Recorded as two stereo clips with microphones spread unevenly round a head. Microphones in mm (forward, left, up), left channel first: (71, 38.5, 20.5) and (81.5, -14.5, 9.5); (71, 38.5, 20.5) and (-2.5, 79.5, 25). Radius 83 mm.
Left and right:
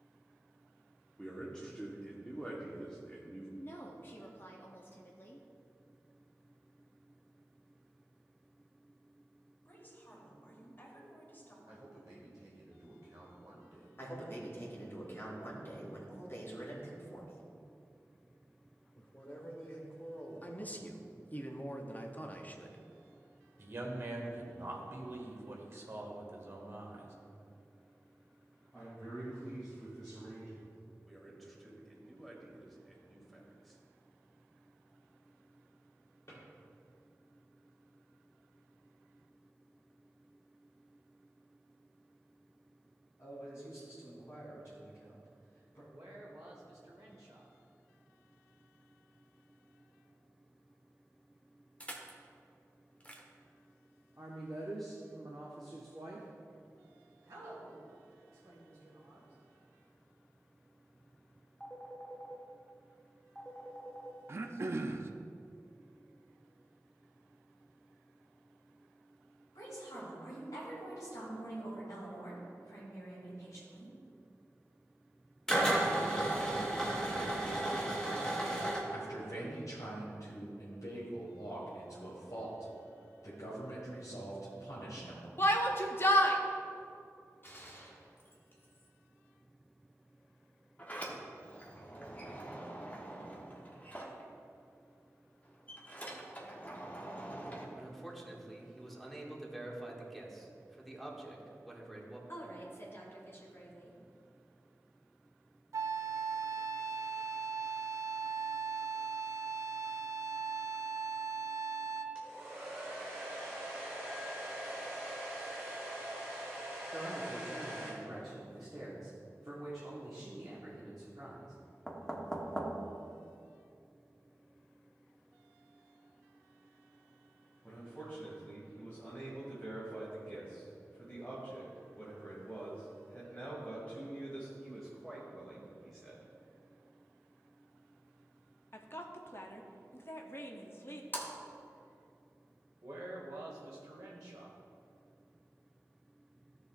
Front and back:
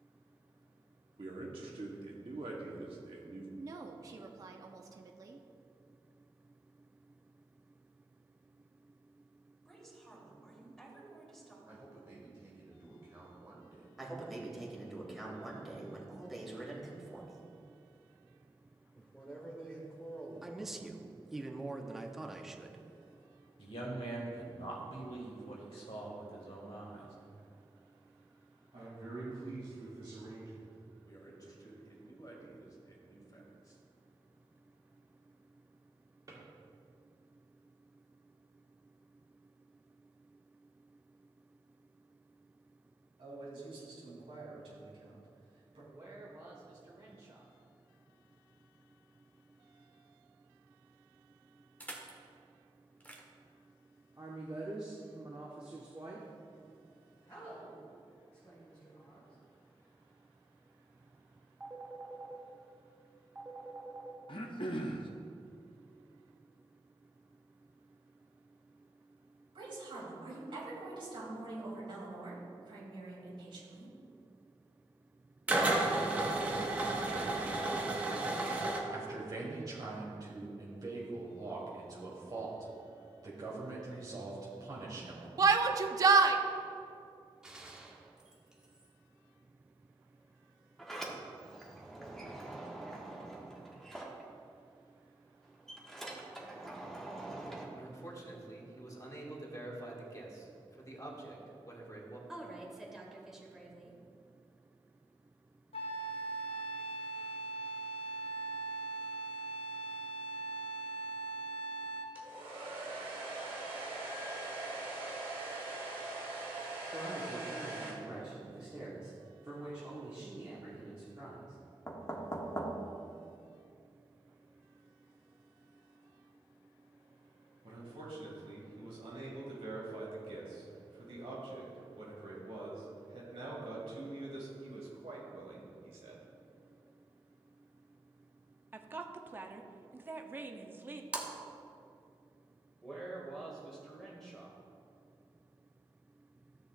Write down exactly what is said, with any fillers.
We are interested in new ideas and new... No, she replied almost timidly. Grace Harlow, are you ever going to stop? I hope it may be taken into account one day. I hope it may be taken into account one day when all days are at an end for me. Whatever they had quarreled. I miss you, even more than I thought I should. The young man could not believe what he saw with his own eyes. I am very pleased with this arrangement. We are interested in new ideas and new facts. Oh, it is useless to inquire, returned the Count. But where was Mister Renshaw? Army letters from an officer's wife. Hello, exclaimed Mister Mars. Grace Harlow, are you ever going to stop mourning over Eleanor? Cried Miriam impatiently. After vainly trying to inveigle Locke into a fault, the government resolved to punish him. Why won't you die? Unfortunately, he was unable to verify the guess for the object, whatever it was. All right, said Doctor Fisher bravely. Her eyes were turned in the direction of the stairs, from which only she apprehended surprise. But unfortunately, he was unable to verify the guess, for the object, whatever it was, had now got too near the... He was quite willing, he said. I've got the platter, and that rain is late. Where was Mister Renshaw?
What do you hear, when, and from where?
1.2 s a man speaking: straight behind, 1.0 m
3.6 s a woman speaking: 120° left, 0.6 m
9.7 s a woman speaking: 55° left, 3 m
11.7 s a man speaking: 135° right, 1.5 m
14.0 s a man speaking: 60° left, 2.5 m
18.9 s a man speaking: 45° left, 1.3 m
20.4 s a man speaking: 65° left, 0.8 m
23.6 s a man speaking: 45° right, 1.7 m
28.7 s a man speaking: 175° right, 3 m
31.1 s a man speaking: 10° left, 2.5 m
36.3 s a drawer: 115° left, 2.5 m
43.2 s a man speaking: 165° left, 3 m
45.9 s a man speaking: 140° right, 1.0 m
51.8 s crushing: 40° left, 1.4 m
54.2 s a woman speaking: 140° right, 0.6 m
57.2 s a woman speaking: 100° right, 3 m
61.6 s a phone ringing: 110° left, 0.7 m
64.3 s throat clearing: 40° right, 0.5 m
69.5 s a woman speaking: 140° left, 2.5 m
75.5 s a drill: 115° left, 1.1 m
78.9 s a man speaking: 110° left, 1.7 m
85.4 s a shout: 120° left, 0.6 m
87.4 s a gunshot: 70° left, 1.5 m
90.8 s a sliding door: 55° left, 1.5 m
97.8 s a man speaking: 15° left, 1.8 m
102.3 s a woman speaking: 65° left, 2 m
105.7 s a flute: 55° right, 0.6 m
112.2 s a hair dryer: 155° right, 1.0 m
116.9 s a man speaking: 140° right, 1.0 m
121.9 s knocking: 25° left, 1.0 m
127.6 s a man speaking: straight behind, 2 m
134.6 s a man speaking: 170° right, 1.5 m
138.7 s a woman speaking: 90° left, 0.7 m
141.1 s a splash: 80° left, 1.2 m
142.8 s a man speaking: 115° right, 1.3 m